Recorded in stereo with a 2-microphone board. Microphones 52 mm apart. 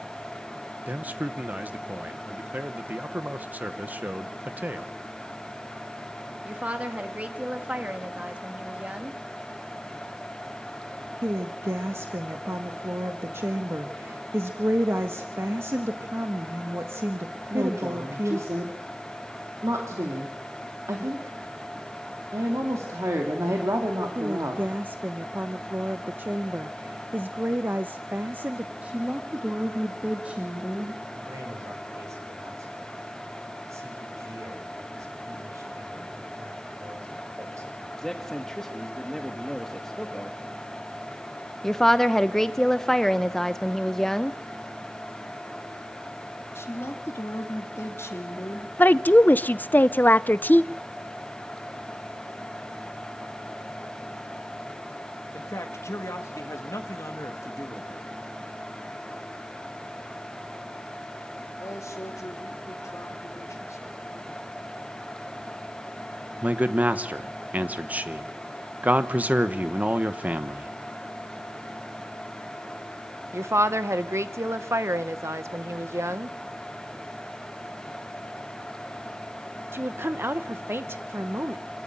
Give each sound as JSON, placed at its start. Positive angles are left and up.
{"t": 0.9, "sound": "a man speaking", "side_deg": -30, "distance_m": 1.1}
{"t": 6.5, "sound": "a woman speaking", "side_deg": -25, "distance_m": 1.6}
{"t": 11.2, "sound": "a woman speaking", "side_deg": -55, "distance_m": 1.4}
{"t": 17.5, "sound": "a woman speaking", "side_deg": -70, "distance_m": 2.5}
{"t": 24.1, "sound": "a woman speaking", "side_deg": -40, "distance_m": 0.6}
{"t": 28.8, "sound": "a woman speaking", "side_deg": -25, "distance_m": 1.6}
{"t": 31.1, "sound": "a man speaking", "side_deg": -75, "distance_m": 6.5}
{"t": 38.0, "sound": "a man speaking", "side_deg": 10, "distance_m": 1.3}
{"t": 41.6, "sound": "a woman speaking", "side_deg": 10, "distance_m": 0.6}
{"t": 46.5, "sound": "a woman speaking", "side_deg": 55, "distance_m": 2.5}
{"t": 48.8, "sound": "a woman speaking", "side_deg": 35, "distance_m": 0.6}
{"t": 55.3, "sound": "a man speaking", "side_deg": 65, "distance_m": 1.7}
{"t": 61.6, "sound": "a man speaking", "side_deg": 75, "distance_m": 3.0}
{"t": 66.4, "sound": "a man speaking", "side_deg": -30, "distance_m": 1.1}
{"t": 73.3, "sound": "a woman speaking", "side_deg": -60, "distance_m": 1.1}
{"t": 79.7, "sound": "a woman speaking", "side_deg": -45, "distance_m": 1.0}